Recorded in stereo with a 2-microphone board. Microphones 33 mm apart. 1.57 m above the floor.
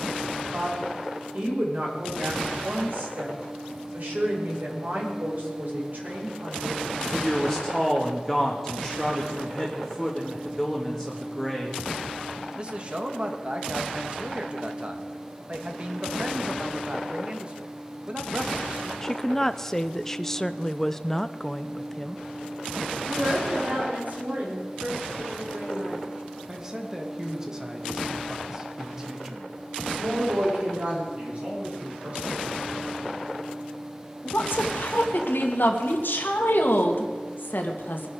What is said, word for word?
Uh, he would not go down one step, assuring me that my horse was a trained hunter. The figure was tall and gaunt and shrouded from head to foot in the habiliments of the grave. This is shown by the fact that anterior to that time, they had been the friends of the manufacturing industry, without reference. She could not say that she certainly was not going with him. You wrote about it this morning, the first thing. I said that human society is in Small boy came out of the What's a perfectly lovely child, said a pleasant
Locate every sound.
0.5 s a woman speaking: 60° right (ahead or behind), 5 m
7.0 s a man speaking: 5° right (ahead or behind), 1.9 m
12.6 s a man speaking: 30° right (ahead or behind), 1.6 m
19.0 s a woman speaking: 10° left (ahead or behind), 0.6 m
23.1 s a woman speaking: 50° right (ahead or behind), 4.5 m
26.5 s a man speaking: 15° right (ahead or behind), 2.0 m
29.8 s a woman speaking: 65° right (ahead or behind), 4 m
31.1 s a man speaking: 40° right (ahead or behind), 7 m
34.2 s a woman speaking: 80° left, 2 m